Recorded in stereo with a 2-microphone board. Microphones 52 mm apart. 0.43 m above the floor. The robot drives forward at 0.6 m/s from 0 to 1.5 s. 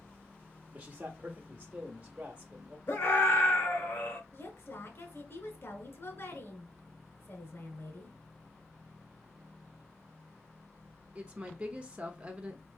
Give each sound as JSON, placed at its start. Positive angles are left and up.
{"t": 0.7, "sound": "a man speaking", "side_deg": -25, "distance_m": 0.9}
{"t": 2.9, "sound": "a scream", "side_deg": 50, "distance_m": 1.3}
{"t": 4.3, "sound": "a woman speaking", "side_deg": 55, "distance_m": 1.7}
{"t": 11.2, "sound": "a woman speaking", "side_deg": -25, "distance_m": 0.8}